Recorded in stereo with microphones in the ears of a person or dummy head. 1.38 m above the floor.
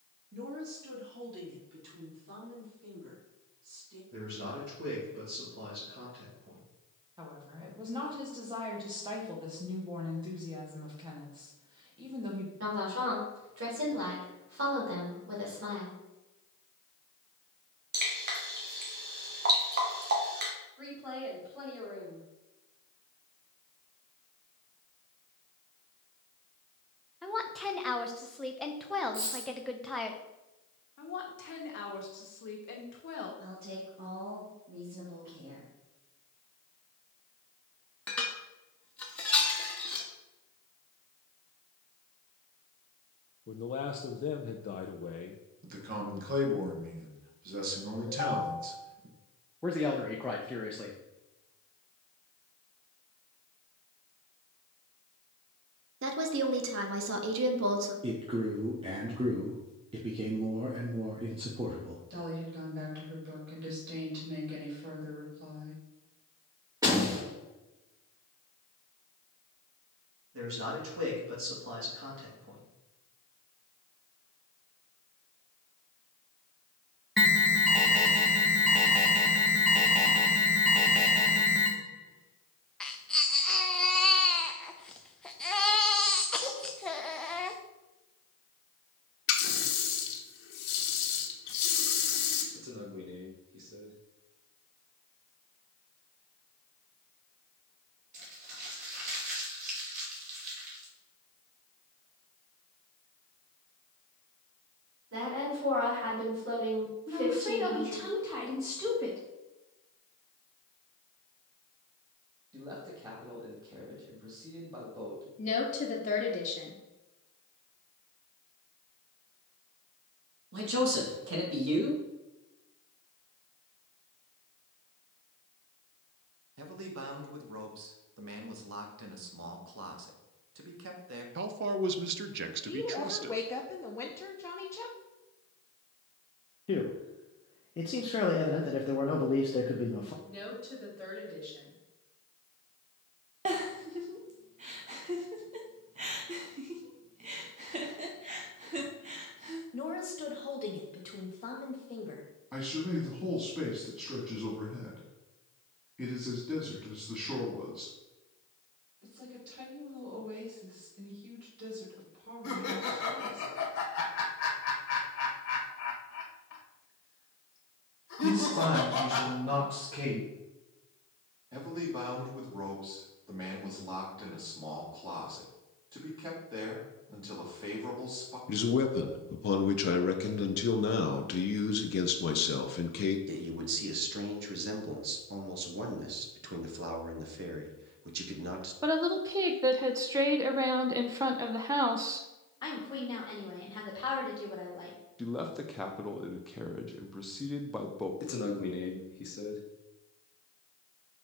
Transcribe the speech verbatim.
Nora stood holding it between thumb and finger, stick. There is not a twig, but supplies a contact point. However, it was not his desire to stifle this newborn enthusiasm of Kenneth's, even though he... Jean Valjean, dressed in black, followed them with a smile. Free play and plenty of room. I want ten hours to sleep and twelve if I get a good tired. I want ten hours to sleep and twelve. I'll take all reasonable care. When the last of them had died away, the common claymore man, possessing only talent. Where's the elder? He cried furiously. That was the only time I saw Adrian Bolton. It grew and grew. It became more and more insupportable. Dolly had gone back to her book and disdained to make any further reply. There is not a twig, but supplies a contact point. An ugly name, he said. That amphora had been floating fifteen. I'm afraid I'll be tongue-tied and stupid. You left the capital in a carriage and proceeded by boat. Note to the third edition. Why, Joseph, can it be you? Heavily bound with ropes, the man was locked in a small closet, to be kept there. How far was Mister Jenks to be trusted? You ever wake up in the winter, Johnny Chuck? Hugh, it seems fairly evident that if there were no beliefs, there could be no fun. Note to the third edition. Nora stood holding it between thumb and finger. I surveyed the whole space that stretches overhead. It is as desert as the shore was. It's like a tiny little oasis in a huge desert of poverty. This time you shall not escape. Heavily bound with ropes, the man was locked in a small closet, to be kept there until a favorable spot. It is a weapon upon which I reckoned until now to use against myself in case that you would see a strange resemblance, almost oneness, between the flower and the fairy, which you could not. But a little pig that had strayed around in front of the house. I'm queen now anyway, and have the power to do what I like. You left the capital in a carriage and proceeded by boat. It's an ugly name, he said.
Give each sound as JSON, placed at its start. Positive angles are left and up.
{"t": 0.3, "sound": "a woman speaking", "side_deg": -55, "distance_m": 3.0}
{"t": 4.1, "sound": "a man speaking", "side_deg": -65, "distance_m": 2.0}
{"t": 7.2, "sound": "a woman speaking", "side_deg": -25, "distance_m": 1.6}
{"t": 12.6, "sound": "a woman speaking", "side_deg": -70, "distance_m": 3.0}
{"t": 17.9, "sound": "dripping", "side_deg": -55, "distance_m": 1.1}
{"t": 20.8, "sound": "a woman speaking", "side_deg": -5, "distance_m": 2.5}
{"t": 27.2, "sound": "a woman speaking", "side_deg": 0, "distance_m": 0.7}
{"t": 29.1, "sound": "a dropped coin", "side_deg": -55, "distance_m": 3.0}
{"t": 31.0, "sound": "a woman speaking", "side_deg": 65, "distance_m": 1.4}
{"t": 33.4, "sound": "a woman speaking", "side_deg": -50, "distance_m": 2.0}
{"t": 38.1, "sound": "dishes clattering", "side_deg": 5, "distance_m": 1.2}
{"t": 43.5, "sound": "a man speaking", "side_deg": 45, "distance_m": 0.6}
{"t": 45.6, "sound": "a man speaking", "side_deg": -50, "distance_m": 1.6}
{"t": 48.1, "sound": "a ringtone", "side_deg": 55, "distance_m": 1.7}
{"t": 49.6, "sound": "a man speaking", "side_deg": 5, "distance_m": 0.8}
{"t": 56.0, "sound": "a woman speaking", "side_deg": -70, "distance_m": 1.1}
{"t": 58.0, "sound": "a man speaking", "side_deg": -25, "distance_m": 0.8}
{"t": 62.1, "sound": "a woman speaking", "side_deg": -60, "distance_m": 3.5}
{"t": 66.8, "sound": "a door slam", "side_deg": -20, "distance_m": 2.5}
{"t": 70.3, "sound": "a man speaking", "side_deg": -70, "distance_m": 2.5}
{"t": 77.2, "sound": "an alarm", "side_deg": 0, "distance_m": 1.1}
{"t": 82.8, "sound": "a baby crying", "side_deg": 5, "distance_m": 0.5}
{"t": 89.3, "sound": "a running tap", "side_deg": 65, "distance_m": 1.4}
{"t": 92.5, "sound": "a man speaking", "side_deg": -70, "distance_m": 1.9}
{"t": 98.1, "sound": "crumpling", "side_deg": -45, "distance_m": 2.5}
{"t": 105.1, "sound": "a woman speaking", "side_deg": -75, "distance_m": 3.0}
{"t": 107.1, "sound": "a woman speaking", "side_deg": -20, "distance_m": 2.0}
{"t": 112.5, "sound": "a man speaking", "side_deg": -25, "distance_m": 2.5}
{"t": 115.4, "sound": "a woman speaking", "side_deg": 45, "distance_m": 1.1}
{"t": 120.5, "sound": "a man speaking", "side_deg": -75, "distance_m": 1.7}
{"t": 126.6, "sound": "a man speaking", "side_deg": -80, "distance_m": 1.2}
{"t": 131.3, "sound": "a man speaking", "side_deg": -65, "distance_m": 0.7}
{"t": 132.7, "sound": "a woman speaking", "side_deg": 15, "distance_m": 0.9}
{"t": 136.7, "sound": "a man speaking", "side_deg": 30, "distance_m": 0.6}
{"t": 140.2, "sound": "a woman speaking", "side_deg": -5, "distance_m": 2.5}
{"t": 143.4, "sound": "a giggle", "side_deg": -35, "distance_m": 0.8}
{"t": 149.7, "sound": "a woman speaking", "side_deg": 40, "distance_m": 1.6}
{"t": 152.5, "sound": "a man speaking", "side_deg": -10, "distance_m": 2.0}
{"t": 159.0, "sound": "a woman speaking", "side_deg": -65, "distance_m": 3.5}
{"t": 162.4, "sound": "laughter", "side_deg": 65, "distance_m": 1.5}
{"t": 168.2, "sound": "a man speaking", "side_deg": -45, "distance_m": 1.9}
{"t": 171.5, "sound": "a man speaking", "side_deg": -25, "distance_m": 2.5}
{"t": 178.5, "sound": "a man speaking", "side_deg": 50, "distance_m": 0.6}
{"t": 183.3, "sound": "a man speaking", "side_deg": -60, "distance_m": 1.1}
{"t": 188.8, "sound": "a woman speaking", "side_deg": -20, "distance_m": 0.7}
{"t": 192.6, "sound": "a woman speaking", "side_deg": 20, "distance_m": 1.7}
{"t": 195.2, "sound": "a man speaking", "side_deg": 0, "distance_m": 0.6}
{"t": 198.2, "sound": "a man speaking", "side_deg": 55, "distance_m": 1.2}